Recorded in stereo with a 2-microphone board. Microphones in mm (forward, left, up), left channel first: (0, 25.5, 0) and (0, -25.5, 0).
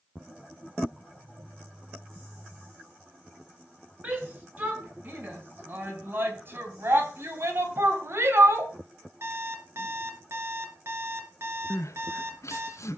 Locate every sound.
4.0 s a shout: 40° right (ahead or behind), 5 m; by 8.7 s 50° right (ahead or behind), 2.5 m
9.2 s an alarm clock: 60° right (ahead or behind), 2.5 m
11.7 s crying: 80° left, 1.1 m